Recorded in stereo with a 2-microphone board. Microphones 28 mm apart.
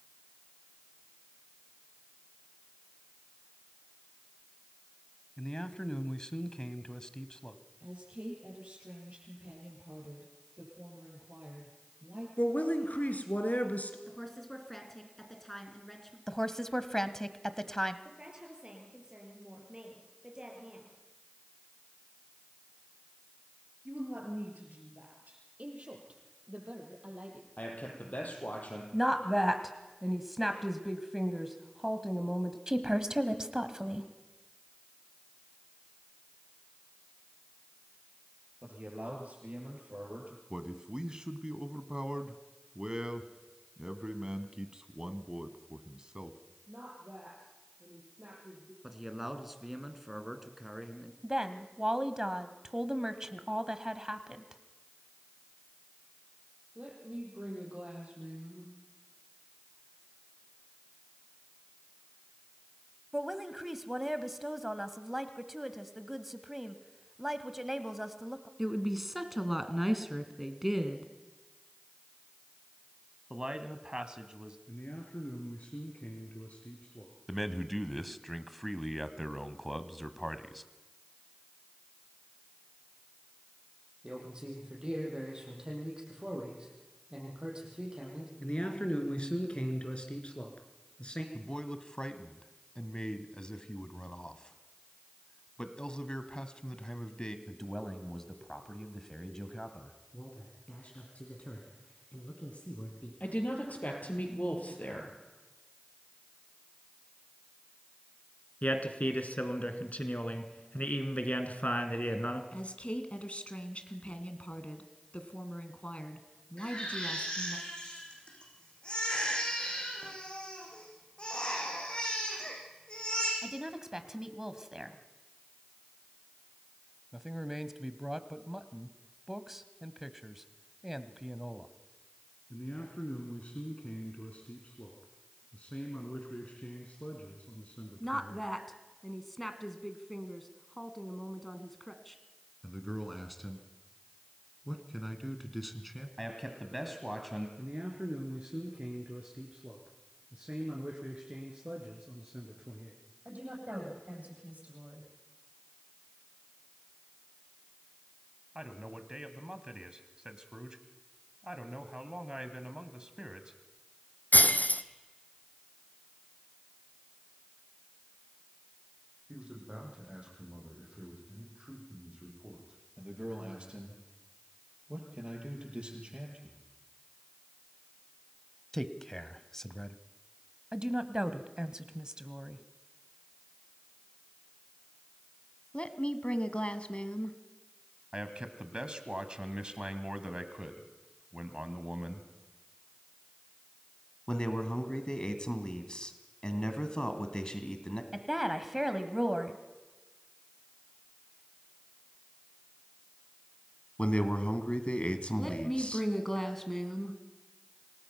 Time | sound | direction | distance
5.4 | a man speaking | 30° left (ahead or behind) | 1.2 m
7.8 | a woman speaking | 65° right (ahead or behind) | 6 m
12.4 | a woman speaking | 70° left (ahead or behind) | 2.5 m
14.1 | a woman speaking | 10° left (ahead or behind) | 3 m
16.3 | a woman speaking | 20° left (ahead or behind) | 1.0 m
18.1 | a woman speaking | 30° right (ahead or behind) | 6.5 m
23.9 | a woman speaking | 75° right (ahead or behind) | 4.5 m
25.6 | a woman speaking | 55° right (ahead or behind) | 5.5 m
27.6 | a man speaking | 70° left (ahead or behind) | 6 m
28.9 | a woman speaking | centre (ahead or behind) | 1.3 m
32.7 | a woman speaking | 20° right (ahead or behind) | 1.4 m
38.6 | a man speaking | 65° right (ahead or behind) | 6 m
40.5 | a man speaking | 30° right (ahead or behind) | 1.6 m
46.7 | a woman speaking | 50° right (ahead or behind) | 6 m
48.8 | a man speaking | 5° right (ahead or behind) | 2 m
51.2 | a woman speaking | 20° right (ahead or behind) | 1.2 m
56.8 | a woman speaking | 50° right (ahead or behind) | 8.5 m
63.1 | a woman speaking | 5° right (ahead or behind) | 1.0 m
68.6 | a woman speaking | 5° right (ahead or behind) | 1.8 m
73.3 | a man speaking | 30° right (ahead or behind) | 1.3 m
74.7 | a man speaking | 70° left (ahead or behind) | 3 m
77.3 | a man speaking | 5° left (ahead or behind) | 1.1 m
84.0 | a man speaking | 30° right (ahead or behind) | 7.5 m
88.4 | a man speaking | 45° left (ahead or behind) | 3.5 m
91.3 | a man speaking | 35° left (ahead or behind) | 1.3 m
97.5 | a man speaking | 20° left (ahead or behind) | 1.4 m
100.1 | a man speaking | 55° left (ahead or behind) | 3 m
103.2 | a woman speaking | 70° left (ahead or behind) | 5.5 m
108.6 | a man speaking | 65° left (ahead or behind) | 2.5 m
112.5 | a woman speaking | 50° left (ahead or behind) | 2 m
116.6 | a baby crying | 35° left (ahead or behind) | 8 m
123.4 | a woman speaking | 15° right (ahead or behind) | 1.5 m
127.1 | a man speaking | 10° right (ahead or behind) | 1.0 m
132.5 | a man speaking | 55° left (ahead or behind) | 2.5 m
138.0 | a woman speaking | 5° left (ahead or behind) | 1.6 m
142.6 | a man speaking | centre (ahead or behind) | 2 m
146.2 | a man speaking | centre (ahead or behind) | 1.9 m
147.6 | a man speaking | 45° right (ahead or behind) | 3 m
153.2 | a woman speaking | 65° right (ahead or behind) | 9.5 m
158.6 | a man speaking | 25° right (ahead or behind) | 1.7 m
164.3 | breaking glass | 80° left | 1.0 m
169.3 | a man speaking | 35° right (ahead or behind) | 8 m
173.0 | a man speaking | 40° right (ahead or behind) | 6 m
178.7 | a man speaking | 20° left (ahead or behind) | 1.0 m
180.7 | a woman speaking | 25° right (ahead or behind) | 1.0 m
185.7 | a woman speaking | 45° left (ahead or behind) | 1.4 m
188.1 | a man speaking | 35° right (ahead or behind) | 1.7 m
194.3 | a man speaking | 35° left (ahead or behind) | 2.0 m
198.1 | a woman speaking | 5° right (ahead or behind) | 1.3 m
204.0 | a man speaking | 45° left (ahead or behind) | 1.9 m
205.4 | a woman speaking | 15° left (ahead or behind) | 2.5 m